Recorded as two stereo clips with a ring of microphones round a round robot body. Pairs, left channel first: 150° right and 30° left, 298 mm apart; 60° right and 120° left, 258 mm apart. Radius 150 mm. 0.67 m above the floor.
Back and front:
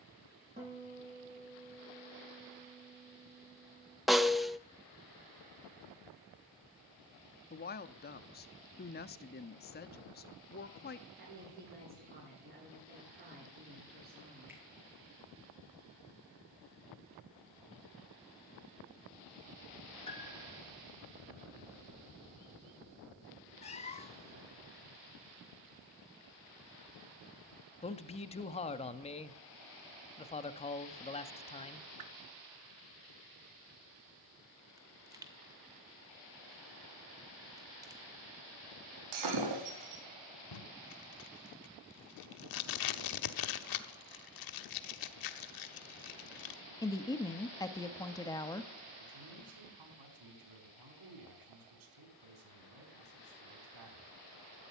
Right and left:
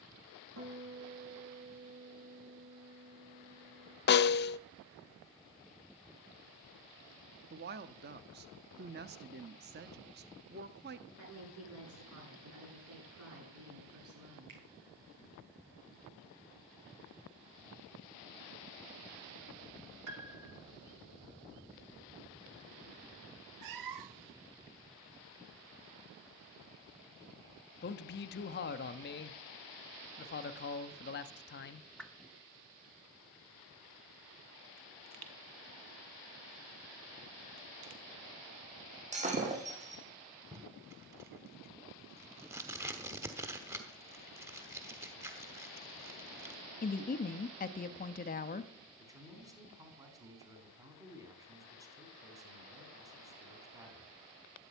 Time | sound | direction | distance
0.6 | a guitar | 100° left | 9.5 m
4.1 | a snare drum | 60° right | 0.6 m
7.5 | a woman speaking | 160° left | 0.8 m
11.2 | a woman speaking | 90° left | 9.5 m
14.5 | a finger snap | 115° left | 8.5 m
20.1 | a piano | 140° left | 1.8 m
23.6 | a cat meowing | 140° left | 0.7 m
27.8 | a man speaking | 90° right | 0.7 m
32.0 | a whoosh | 25° left | 1.4 m
34.8 | a pop | 110° left | 2 m
39.1 | breaking glass | 55° left | 5.5 m
40.5 | tape being pulled | 160° right | 1.2 m
46.8 | a woman speaking | 80° right | 0.8 m
49.0 | a man speaking | 45° left | 5 m